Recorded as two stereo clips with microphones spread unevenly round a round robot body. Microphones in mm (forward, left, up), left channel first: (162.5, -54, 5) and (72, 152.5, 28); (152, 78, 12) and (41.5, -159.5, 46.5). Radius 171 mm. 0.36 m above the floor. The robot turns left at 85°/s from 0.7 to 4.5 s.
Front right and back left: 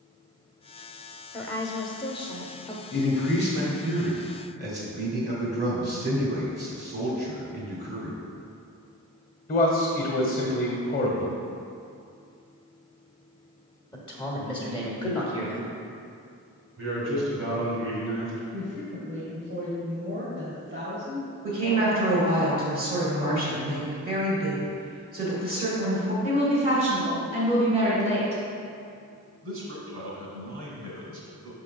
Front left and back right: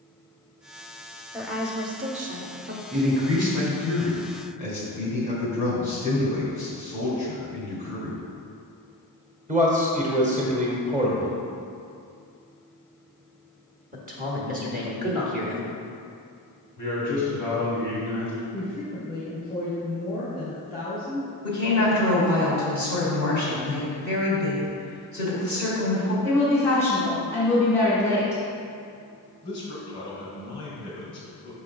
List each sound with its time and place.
1.3 s a woman speaking: straight ahead, 0.8 m; by 2.8 s 125° right, 0.8 m
2.9 s a man speaking: 50° right, 1.6 m; by 8.2 s 175° left, 1.6 m
9.5 s a man speaking: 55° right, 1.4 m
13.9 s a man speaking: 85° right, 1.4 m
16.8 s a man speaking: 165° left, 2.5 m
18.5 s a woman speaking: 145° left, 1.7 m
21.4 s a woman speaking: 175° right, 1.9 m
26.2 s a woman speaking: 95° left, 1.5 m
29.4 s a man speaking: 130° left, 2.0 m